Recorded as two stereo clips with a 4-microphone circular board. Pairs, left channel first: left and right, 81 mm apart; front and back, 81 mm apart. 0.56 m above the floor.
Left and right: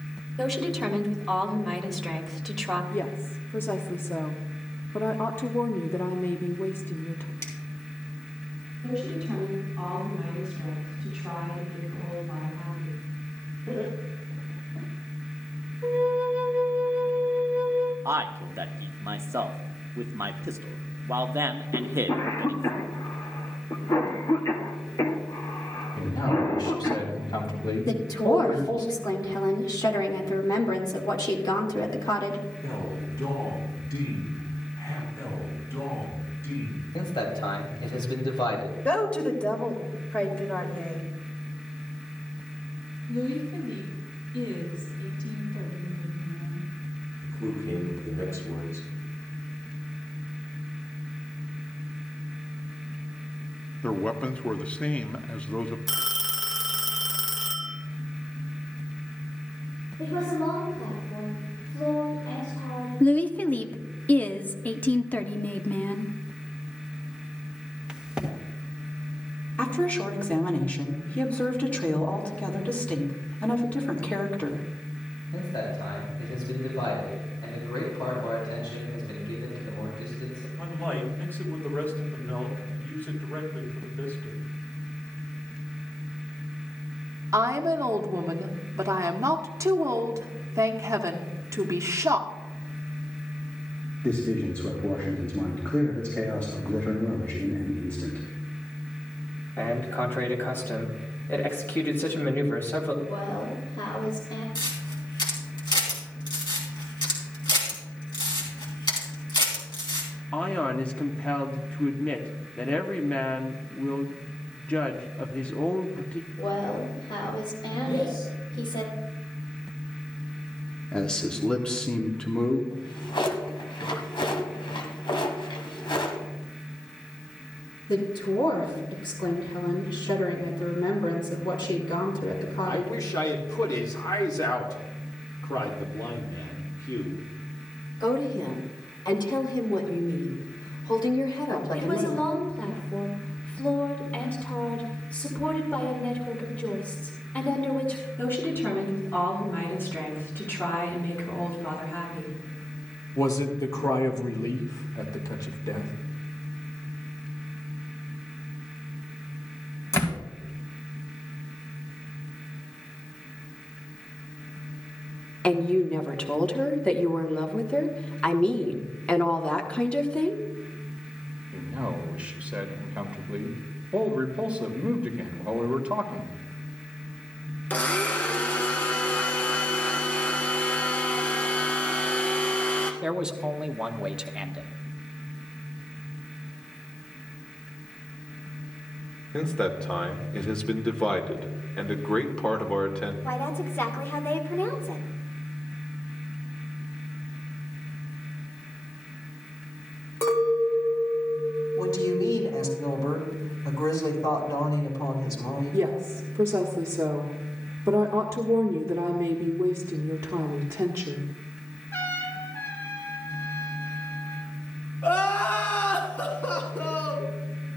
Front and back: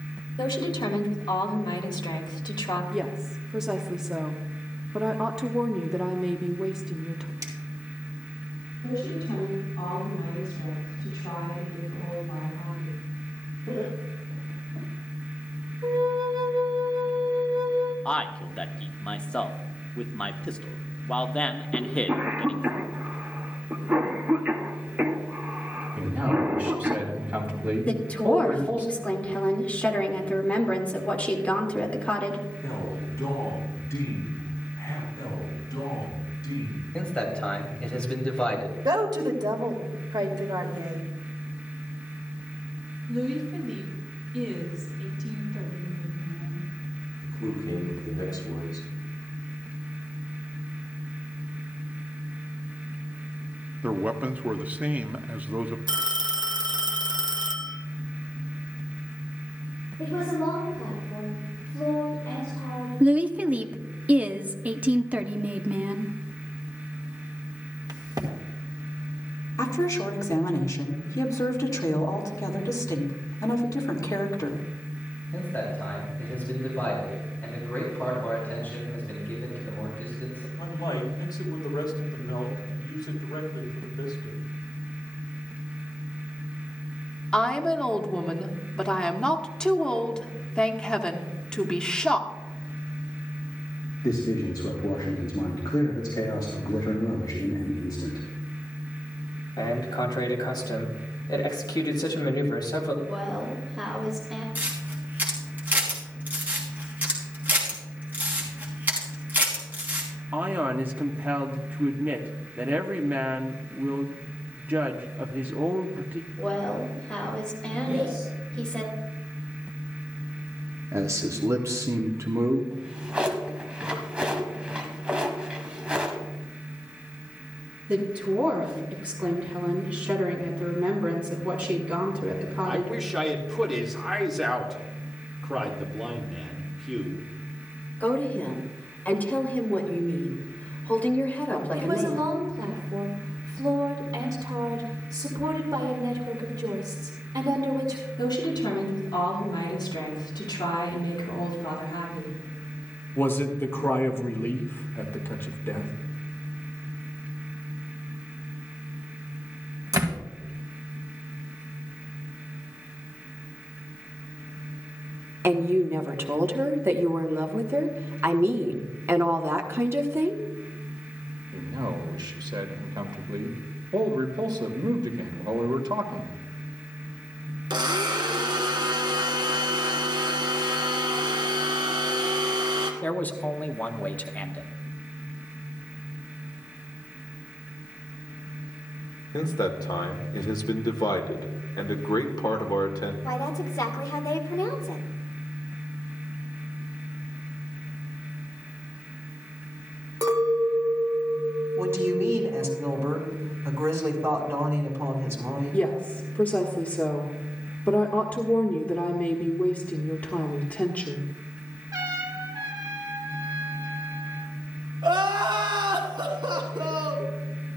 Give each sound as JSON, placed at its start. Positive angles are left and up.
{"t": 0.4, "sound": "a woman speaking", "azimuth_deg": 0, "distance_m": 1.9}
{"t": 2.9, "sound": "a woman speaking", "azimuth_deg": 105, "distance_m": 0.7}
{"t": 7.4, "sound": "a finger snap", "azimuth_deg": 140, "distance_m": 3.0}
{"t": 8.8, "sound": "a woman speaking", "azimuth_deg": -5, "distance_m": 3.0}
{"t": 13.7, "sound": "laughter", "azimuth_deg": 25, "distance_m": 5.5}
{"t": 15.8, "sound": "a flute", "azimuth_deg": -160, "distance_m": 1.0}
{"t": 18.1, "sound": "a man speaking", "azimuth_deg": -65, "distance_m": 0.7}
{"t": 21.7, "sound": "a cough", "azimuth_deg": 110, "distance_m": 1.9}
{"t": 26.0, "sound": "a man speaking", "azimuth_deg": 110, "distance_m": 3.5}
{"t": 27.9, "sound": "a woman speaking", "azimuth_deg": 70, "distance_m": 1.9}
{"t": 32.6, "sound": "a man speaking", "azimuth_deg": 50, "distance_m": 4.0}
{"t": 35.1, "sound": "a man speaking", "azimuth_deg": 30, "distance_m": 6.0}
{"t": 36.9, "sound": "a man speaking", "azimuth_deg": 75, "distance_m": 2.5}
{"t": 38.9, "sound": "a woman speaking", "azimuth_deg": 165, "distance_m": 2.0}
{"t": 43.1, "sound": "a woman speaking", "azimuth_deg": 100, "distance_m": 3.0}
{"t": 47.2, "sound": "a man speaking", "azimuth_deg": 35, "distance_m": 6.5}
{"t": 53.8, "sound": "a man speaking", "azimuth_deg": 145, "distance_m": 0.6}
{"t": 55.9, "sound": "a phone ringing", "azimuth_deg": -175, "distance_m": 1.4}
{"t": 60.0, "sound": "a woman speaking", "azimuth_deg": 55, "distance_m": 5.0}
{"t": 63.0, "sound": "a woman speaking", "azimuth_deg": 135, "distance_m": 0.6}
{"t": 67.9, "sound": "a crack", "azimuth_deg": -165, "distance_m": 1.6}
{"t": 69.6, "sound": "a woman speaking", "azimuth_deg": 20, "distance_m": 1.8}
{"t": 75.3, "sound": "a man speaking", "azimuth_deg": 65, "distance_m": 3.5}
{"t": 80.6, "sound": "a man speaking", "azimuth_deg": 20, "distance_m": 3.5}
{"t": 87.3, "sound": "a woman speaking", "azimuth_deg": -75, "distance_m": 1.0}
{"t": 94.0, "sound": "a man speaking", "azimuth_deg": 20, "distance_m": 2.5}
{"t": 99.6, "sound": "a man speaking", "azimuth_deg": 25, "distance_m": 2.5}
{"t": 103.0, "sound": "a woman speaking", "azimuth_deg": 95, "distance_m": 2.0}
{"t": 104.5, "sound": "a camera shutter", "azimuth_deg": 115, "distance_m": 3.5}
{"t": 110.3, "sound": "a man speaking", "azimuth_deg": 145, "distance_m": 0.8}
{"t": 116.4, "sound": "a woman speaking", "azimuth_deg": 80, "distance_m": 4.0}
{"t": 117.8, "sound": "a man speaking", "azimuth_deg": 110, "distance_m": 6.0}
{"t": 120.9, "sound": "a man speaking", "azimuth_deg": 165, "distance_m": 0.8}
{"t": 122.7, "sound": "a drawer", "azimuth_deg": 105, "distance_m": 1.6}
{"t": 127.9, "sound": "a woman speaking", "azimuth_deg": 105, "distance_m": 4.0}
{"t": 132.7, "sound": "a man speaking", "azimuth_deg": 95, "distance_m": 1.8}
{"t": 138.0, "sound": "a woman speaking", "azimuth_deg": 70, "distance_m": 2.5}
{"t": 141.7, "sound": "a woman speaking", "azimuth_deg": 160, "distance_m": 1.8}
{"t": 148.2, "sound": "a woman speaking", "azimuth_deg": 25, "distance_m": 7.0}
{"t": 153.2, "sound": "a man speaking", "azimuth_deg": 55, "distance_m": 1.8}
{"t": 159.9, "sound": "a door slam", "azimuth_deg": 140, "distance_m": 2.0}
{"t": 165.4, "sound": "a woman speaking", "azimuth_deg": 155, "distance_m": 1.1}
{"t": 171.5, "sound": "a man speaking", "azimuth_deg": -160, "distance_m": 1.6}
{"t": 177.7, "sound": "a blender", "azimuth_deg": 160, "distance_m": 1.5}
{"t": 183.0, "sound": "a man speaking", "azimuth_deg": -25, "distance_m": 0.7}
{"t": 189.3, "sound": "a man speaking", "azimuth_deg": 10, "distance_m": 1.3}
{"t": 193.2, "sound": "a woman speaking", "azimuth_deg": 30, "distance_m": 1.6}
{"t": 200.2, "sound": "a clink", "azimuth_deg": 145, "distance_m": 1.4}
{"t": 201.8, "sound": "a woman speaking", "azimuth_deg": 120, "distance_m": 4.0}
{"t": 205.7, "sound": "a woman speaking", "azimuth_deg": -55, "distance_m": 1.2}
{"t": 211.9, "sound": "a trumpet", "azimuth_deg": 145, "distance_m": 3.0}
{"t": 215.0, "sound": "crying", "azimuth_deg": 155, "distance_m": 2.0}